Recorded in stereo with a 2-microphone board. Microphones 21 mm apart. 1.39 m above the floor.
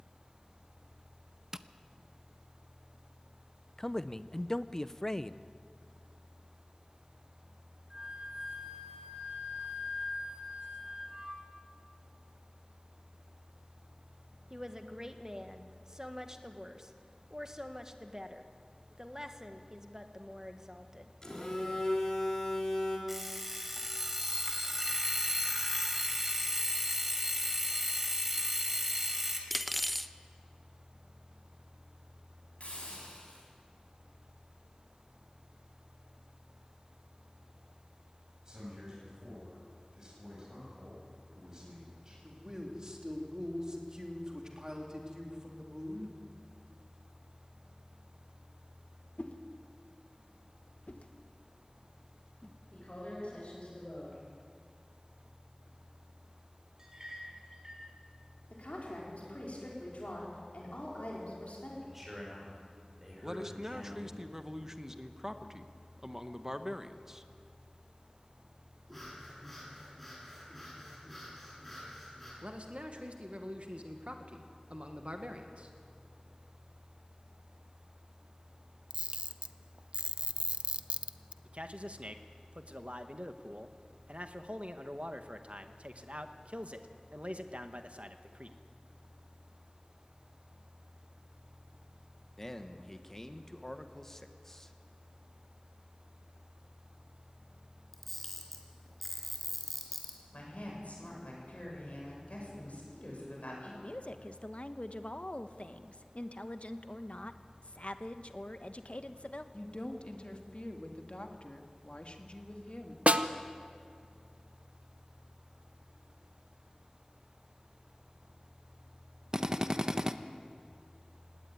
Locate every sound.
1.5 s tapping: 25° right (ahead or behind), 0.6 m
3.8 s a man speaking: 20° left (ahead or behind), 0.6 m
7.9 s a flute: 40° right (ahead or behind), 2.5 m
14.5 s a woman speaking: 20° right (ahead or behind), 1.5 m
21.2 s a phone buzzing: 25° left (ahead or behind), 4 m
23.1 s an alarm clock: 10° right (ahead or behind), 3 m
29.5 s cutlery clinking: centre (ahead or behind), 0.6 m
32.6 s a hiss: 65° left (ahead or behind), 7.5 m
38.5 s a man speaking: 35° right (ahead or behind), 7.5 m
42.2 s a man speaking: 35° right (ahead or behind), 3 m
49.2 s a whoosh: 80° left, 1.5 m
52.7 s a woman speaking: 65° left (ahead or behind), 5.5 m
56.8 s a clink: 20° right (ahead or behind), 6.5 m
58.5 s a woman speaking: 90° left, 4 m
61.8 s a man speaking: 10° right (ahead or behind), 6.5 m
63.2 s a man speaking: 25° right (ahead or behind), 1.1 m
68.9 s breathing: centre (ahead or behind), 10 m
72.4 s a man speaking: 65° right (ahead or behind), 1.5 m
78.9 s a camera shutter: 55° right (ahead or behind), 0.6 m
81.5 s a man speaking: 70° right (ahead or behind), 1.0 m
92.4 s a man speaking: 20° left (ahead or behind), 1.3 m
97.9 s a camera shutter: 5° left (ahead or behind), 3.5 m
100.3 s a woman speaking: 85° left, 7.5 m
103.8 s a woman speaking: 60° left (ahead or behind), 1.0 m
109.5 s a woman speaking: 50° left (ahead or behind), 1.9 m
113.1 s a snare drum: 85° right, 0.7 m
119.3 s a drill: 30° right (ahead or behind), 0.8 m